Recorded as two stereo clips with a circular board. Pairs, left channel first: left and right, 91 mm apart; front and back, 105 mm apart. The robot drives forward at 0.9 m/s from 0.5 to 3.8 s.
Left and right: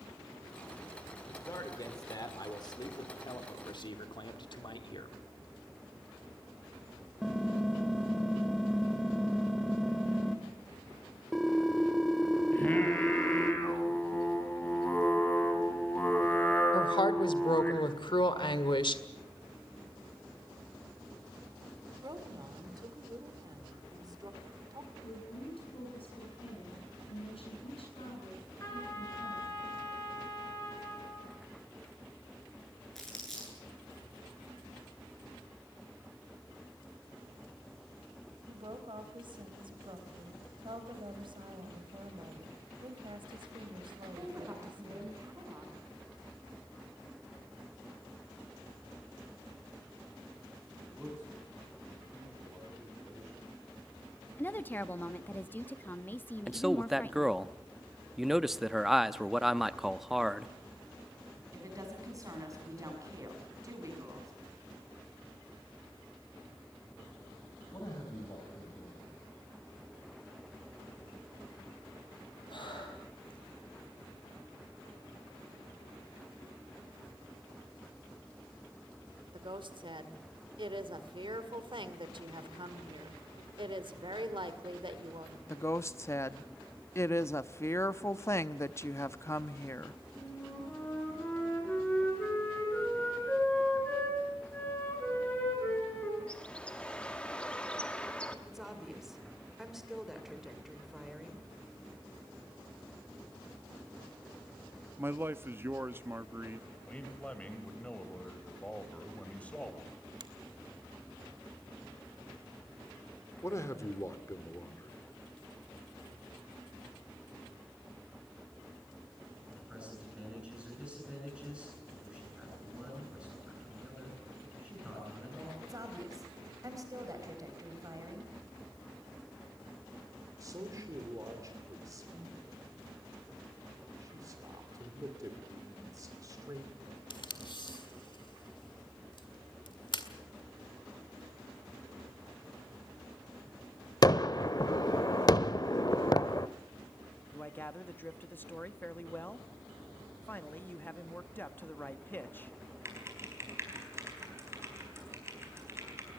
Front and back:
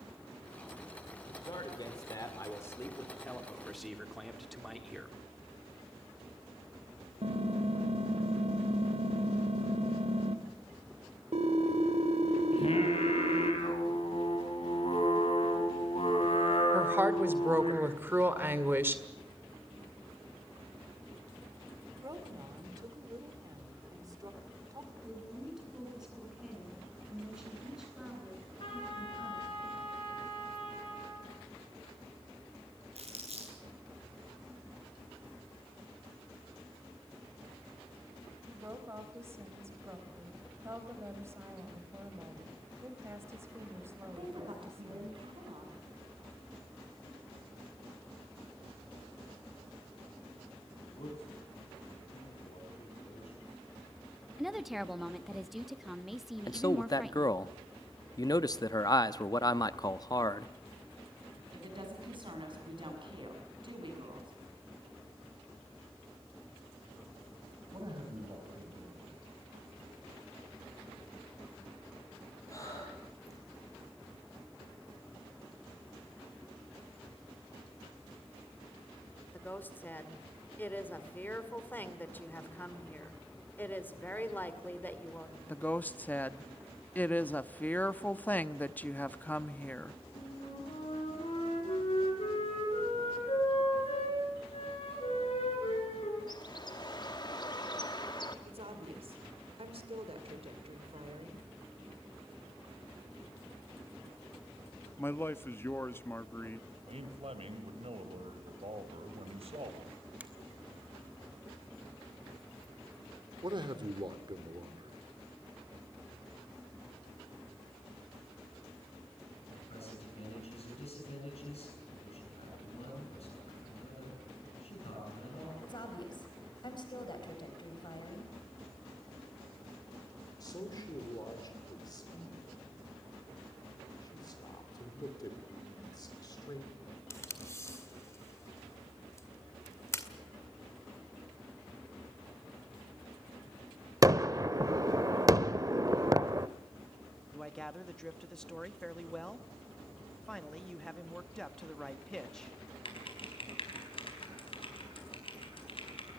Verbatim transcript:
Guard against that, I will sleep with the telephone receiver clamped to my ear. Her heart was broken with cruel anguish. Broke off his sentence abruptly, held the letter silently for a moment, then passed his fingers slowly across his lips. Another terrible moment that is due to come may seem and so with that girl, you noticed that her eyes were what I might call hard. If it doesn't concern us, we don't care, do we, girls? What have you done? The ghost said, "It is a fearful thing that you have come here. It is very likely that you will..." The ghost said, "It is a fearful thing that you have come here." It's obvious. I'm still that trajectory firing. My life is yours, Marguerite. Wayne Fleming would know about a revolver when he saw one. What have you locked in the laundry? Present advantages and disadvantages. It's obvious. I'm still that trajectory firing. Sociologically speaking, she stopped and looked at me straight. Gather the drift of the story fairly well. Finally, you have him worked up to the right pitch.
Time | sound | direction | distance
1.3 | a man speaking | 40° left | 3 m
7.2 | typing on a keyboard | straight behind | 1.2 m
12.5 | singing | 20° left | 3 m
16.7 | a woman speaking | 110° left | 1.7 m
22.0 | a woman speaking | 130° right | 2 m
25.0 | a woman speaking | 95° left | 9 m
28.6 | a trumpet | 35° left | 8.5 m
33.0 | crumpling | 175° left | 8.5 m
38.5 | a woman speaking | 115° right | 3 m
44.1 | a woman speaking | 145° right | 7.5 m
50.8 | a man speaking | 5° left | 6.5 m
54.4 | a woman speaking | 95° left | 0.7 m
56.5 | a man speaking | 5° right | 0.6 m
61.5 | a woman speaking | 140° right | 6 m
67.7 | a man speaking | 135° left | 4 m
72.5 | breathing | 60° left | 5.5 m
79.3 | a woman speaking | 70° right | 2 m
85.5 | a woman speaking | 60° left | 0.7 m
90.2 | a flute | 15° left | 6.5 m
96.3 | a bird | 15° left | 1.6 m
98.5 | a woman speaking | 175° right | 3 m
105.0 | a man speaking | 50° right | 0.6 m
106.9 | a man speaking | 165° left | 2.5 m
110.2 | a finger snap | 110° right | 1.7 m
113.4 | a man speaking | 145° left | 1.7 m
119.5 | a man speaking | 10° right | 9.5 m
125.6 | a woman speaking | 40° right | 4.5 m
130.4 | a man speaking | 45° right | 2.5 m
137.1 | tape being pulled | 65° left | 1.9 m
144.0 | a gunshot | 130° left | 0.6 m
147.3 | a man speaking | 75° left | 0.8 m
152.8 | typing on a keyboard | 30° right | 4 m